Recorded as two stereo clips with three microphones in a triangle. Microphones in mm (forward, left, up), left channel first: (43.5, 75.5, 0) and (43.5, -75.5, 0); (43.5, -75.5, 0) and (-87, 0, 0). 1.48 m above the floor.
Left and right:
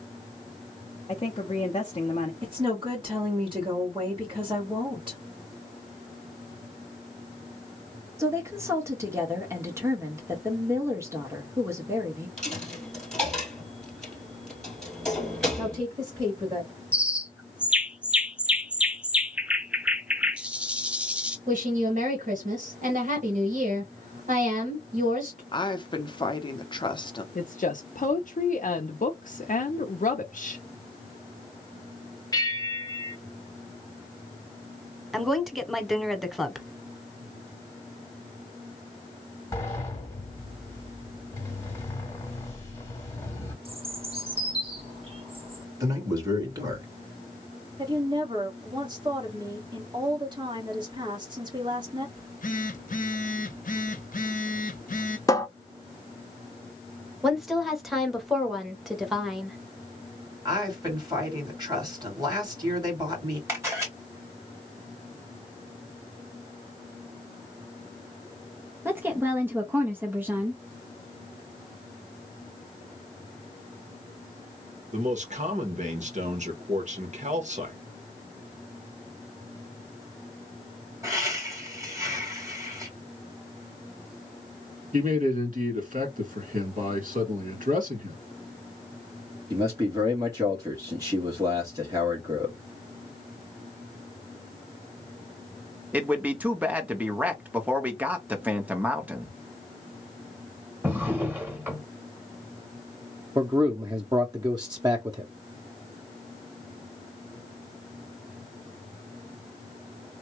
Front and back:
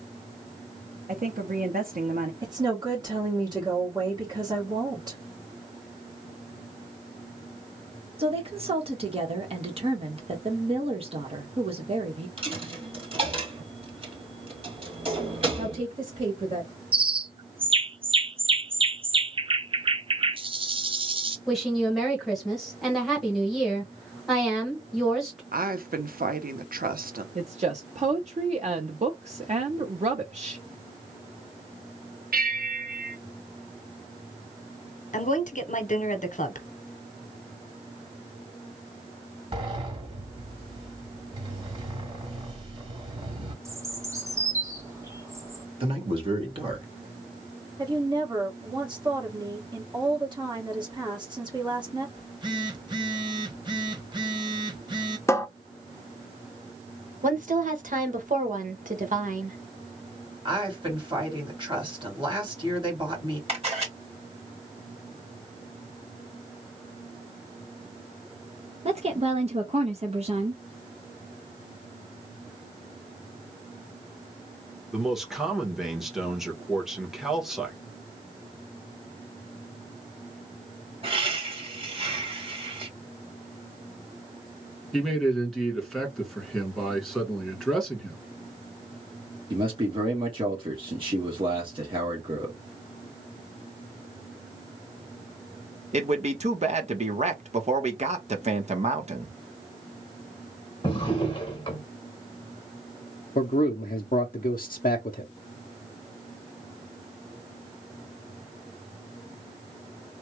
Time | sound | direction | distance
1.1 | a woman speaking | 140° left | 0.6 m
2.4 | a woman speaking | 145° right | 1.9 m
8.2 | a woman speaking | 160° right | 1.5 m
12.4 | a dropped coin | 175° left | 1.9 m
15.6 | a woman speaking | 160° right | 2.0 m
16.9 | a bird | 170° right | 0.5 m
21.5 | a woman speaking | 120° right | 1.5 m
25.5 | a woman speaking | 145° left | 0.7 m
27.4 | a woman speaking | 115° left | 0.5 m
32.3 | a bell | 155° left | 0.7 m
35.1 | a woman speaking | straight ahead | 0.9 m
39.5 | a sliding door | 145° left | 1.5 m
43.6 | a bird | 140° right | 2.0 m
45.8 | a man speaking | 155° right | 2.0 m
47.8 | a woman speaking | 150° right | 1.6 m
52.2 | a phone buzzing | 95° left | 0.8 m
55.3 | a cupboard door | 30° left | 0.5 m
57.2 | a woman speaking | straight behind | 1.3 m
60.5 | a woman speaking | 150° right | 2.5 m
63.5 | a camera shutter | 160° right | 2 m
68.8 | a woman speaking | 165° right | 0.8 m
74.9 | a man speaking | 125° right | 1.2 m
81.0 | laughter | 160° right | 2.5 m
84.9 | a man speaking | 120° right | 2 m
89.5 | a man speaking | 155° right | 1.5 m
95.9 | a man speaking | 170° right | 1.0 m
100.8 | a drawer | 20° right | 1.2 m
103.3 | a man speaking | 25° right | 0.5 m